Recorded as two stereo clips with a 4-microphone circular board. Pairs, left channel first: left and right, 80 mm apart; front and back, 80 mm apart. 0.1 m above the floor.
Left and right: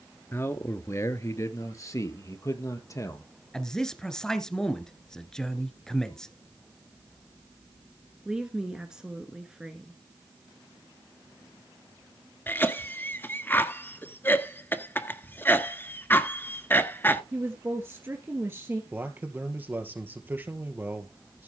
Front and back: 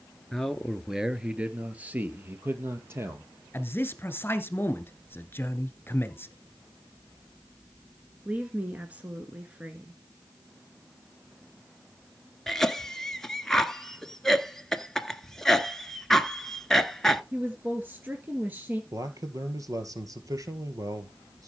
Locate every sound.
0.3 s a man speaking: 75° left, 1.3 m; by 3.3 s 130° left, 2.5 m
3.5 s a man speaking: 15° left, 1.6 m
8.2 s a woman speaking: 155° right, 1.8 m
12.5 s a cough: 80° left, 1.3 m
17.3 s a woman speaking: 130° right, 2 m
18.9 s a man speaking: 150° right, 2 m